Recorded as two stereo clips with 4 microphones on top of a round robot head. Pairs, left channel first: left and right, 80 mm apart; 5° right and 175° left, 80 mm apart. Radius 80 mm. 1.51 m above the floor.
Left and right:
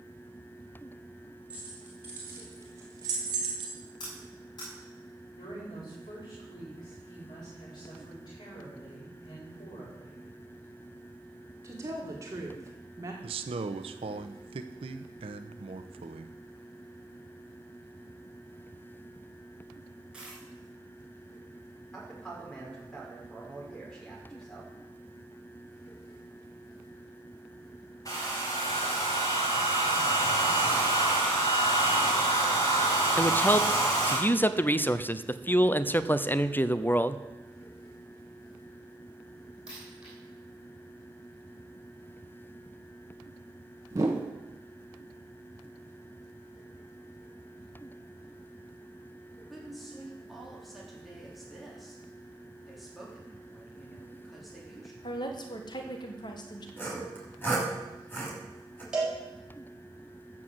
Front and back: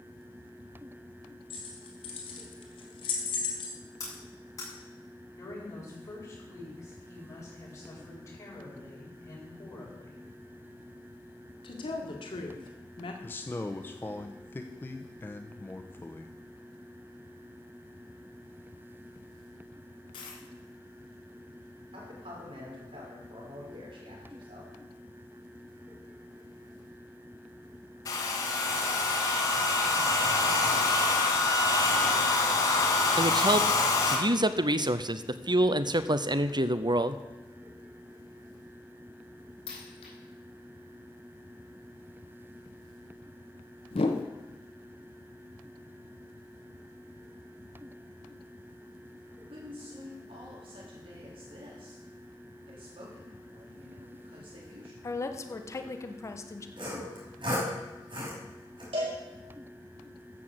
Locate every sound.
1.5 s keys jangling: 10° right, 3 m; by 3.7 s 50° right, 1.6 m
4.0 s cutlery clinking: 45° left, 6.5 m
5.3 s a woman speaking: 45° left, 7.5 m
11.6 s a woman speaking: 30° right, 1.7 m
13.2 s a man speaking: 75° right, 0.8 m
20.1 s a dropped coin: 10° right, 2 m
21.9 s a man speaking: 170° left, 5.5 m
28.1 s a hair dryer: 30° left, 1.7 m
33.2 s a man speaking: 155° left, 0.6 m
39.7 s a dropped coin: 10° right, 3 m
43.9 s a whoosh: 25° right, 0.9 m
49.5 s a woman speaking: straight behind, 3 m
55.0 s a woman speaking: 50° left, 1.3 m
56.8 s sawing: 155° left, 6 m
58.9 s a cowbell: 170° right, 4.5 m